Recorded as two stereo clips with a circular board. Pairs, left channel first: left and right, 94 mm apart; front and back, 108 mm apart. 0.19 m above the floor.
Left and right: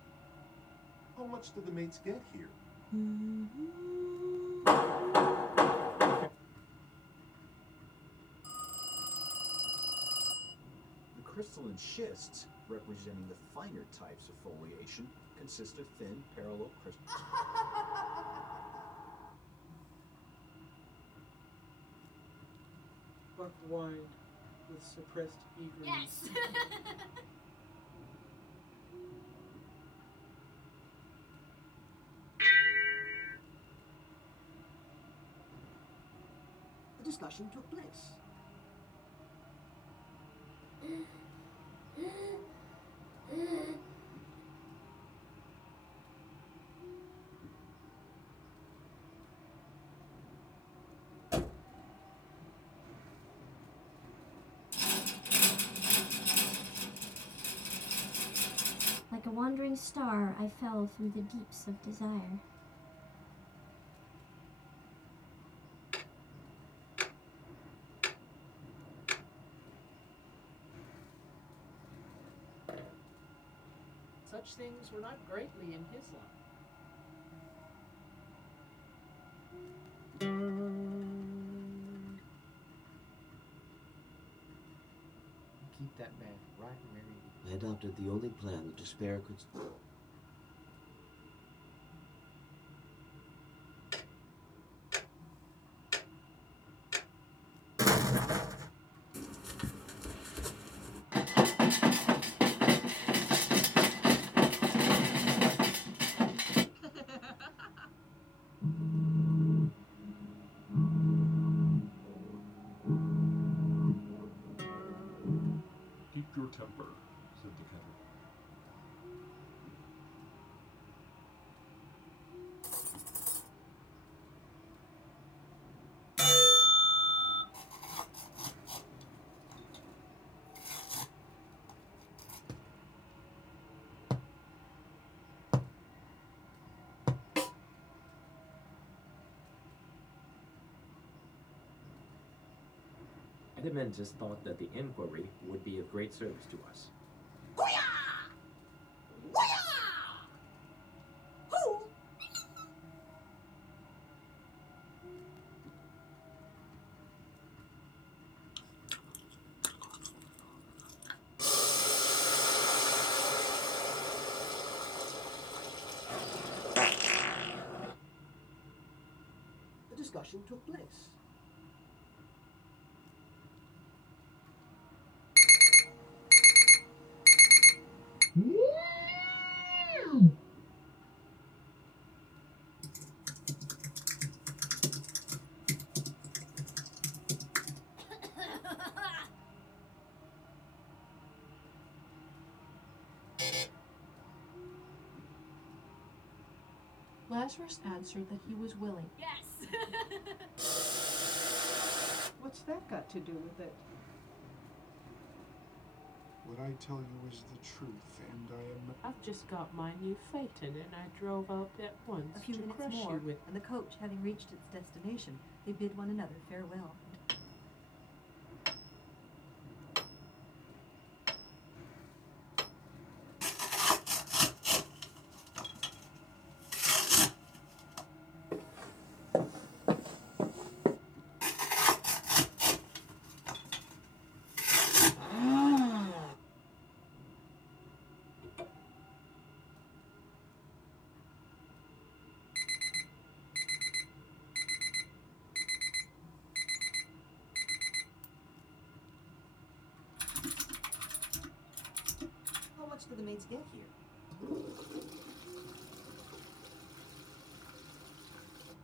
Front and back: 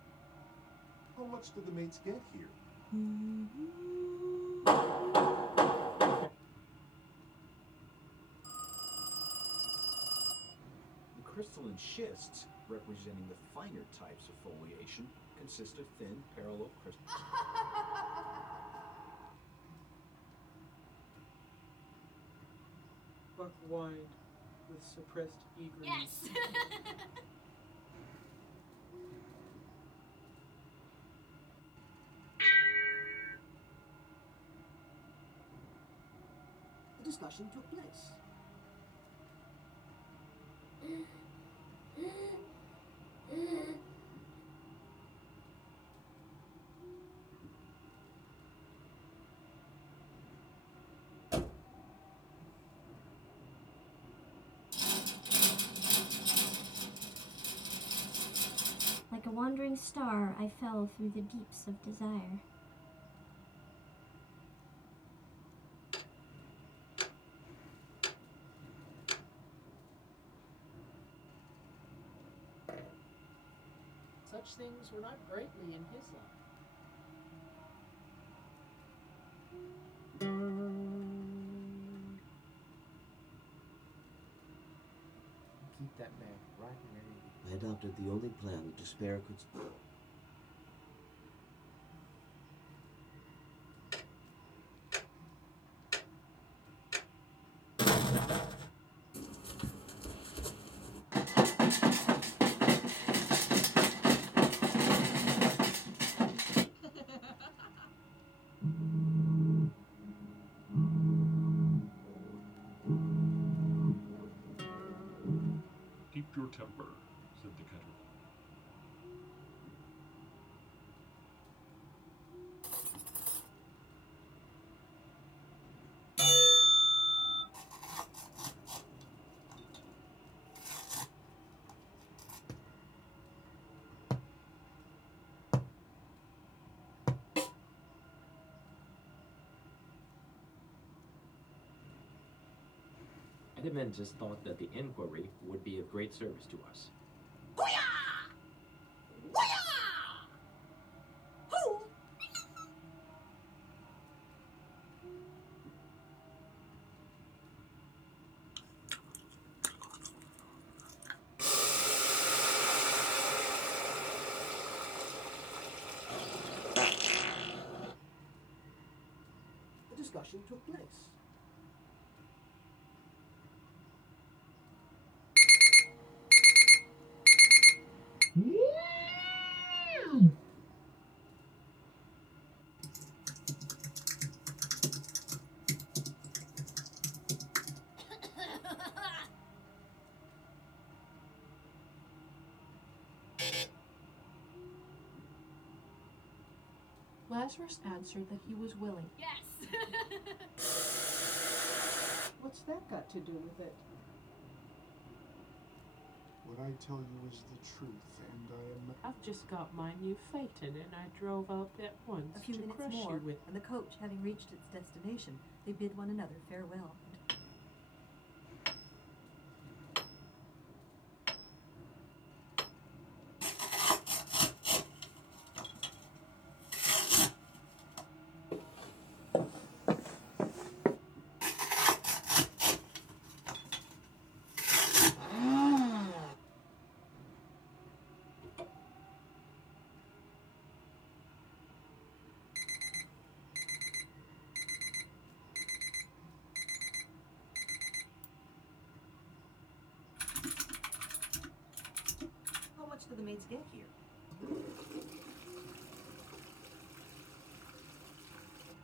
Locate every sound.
1.2 s a man speaking: 165° right, 1.6 m
2.9 s singing: 125° right, 1.6 m
4.7 s hammering: 25° left, 1.0 m
8.4 s a phone ringing: 35° right, 0.9 m
11.1 s a man speaking: 115° right, 1.5 m
17.1 s laughter: 110° left, 1.3 m
23.4 s a woman speaking: 105° right, 1.9 m
25.8 s laughter: 85° right, 2 m
32.4 s a bell: 50° right, 1.6 m
37.0 s a man speaking: 170° left, 1.5 m
40.8 s breathing: 45° right, 1.0 m
51.3 s a door slam: 135° right, 1.1 m
54.7 s a rattle: 150° left, 1.1 m
59.1 s a woman speaking: 60° right, 1.8 m
65.9 s ticking: 20° left, 0.6 m
72.7 s a dropped coin: 60° right, 1.2 m
74.3 s a woman speaking: 20° right, 1.9 m
80.2 s a guitar: 5° right, 0.9 m
85.6 s a man speaking: 150° right, 1.1 m
87.4 s a man speaking: 155° right, 1.9 m
89.5 s a whoosh: 120° right, 1.0 m
93.9 s ticking: 45° left, 1.1 m
97.8 s an explosion: 40° right, 0.6 m
99.1 s writing: straight ahead, 1.2 m
101.1 s dishes clattering: 140° right, 0.7 m
106.8 s laughter: straight ahead, 2 m
108.6 s a phone buzzing: 175° left, 1.1 m
114.6 s a guitar: 65° right, 1.5 m
116.1 s a man speaking: 95° left, 1.3 m
122.6 s cutlery clinking: 115° left, 0.7 m
126.2 s a bell: straight ahead, 0.9 m
127.5 s tearing paper: 85° left, 1.4 m
132.5 s a thud: 55° right, 0.7 m
137.4 s a snare drum: straight ahead, 1.9 m
143.6 s a man speaking: 75° right, 2 m
147.6 s a shout: 85° left, 1.5 m
152.2 s a squeak: 85° right, 1.9 m
158.6 s chewing: 115° left, 0.5 m
161.4 s boiling: 105° left, 1.1 m
166.1 s a bird: 25° left, 1.1 m
169.9 s a man speaking: 150° right, 1.3 m
175.4 s an alarm: 70° left, 0.9 m
178.3 s a scream: 90° left, 2 m
182.8 s typing on a keyboard: 140° right, 1.1 m
188.0 s a cough: 80° right, 1.5 m
193.4 s a buzzer: 80° right, 1.8 m
197.3 s a woman speaking: 140° right, 1.2 m
199.2 s laughter: 55° right, 1.1 m
200.6 s boiling: 70° right, 0.9 m
202.4 s a woman speaking: 175° left, 1.4 m
206.4 s a man speaking: straight behind, 1.2 m
209.0 s a woman speaking: 130° left, 1.1 m
212.3 s a woman speaking: 40° left, 1.0 m
217.3 s hammering: 60° right, 1.1 m
223.4 s tearing paper: straight ahead, 2 m
228.5 s footsteps: 20° right, 1.2 m; by 231.0 s 105° right, 0.8 m
231.4 s tearing paper: 130° left, 1.3 m
235.2 s a blender: 60° left, 1.1 m
238.4 s a cupboard door: 135° right, 1.2 m
242.6 s an alarm: 150° left, 1.3 m
248.2 s a ringtone: 10° left, 0.8 m
250.2 s typing on a keyboard: 95° right, 1.8 m
252.8 s a man speaking: 105° right, 1.6 m
254.3 s a toilet flushing: 120° right, 0.8 m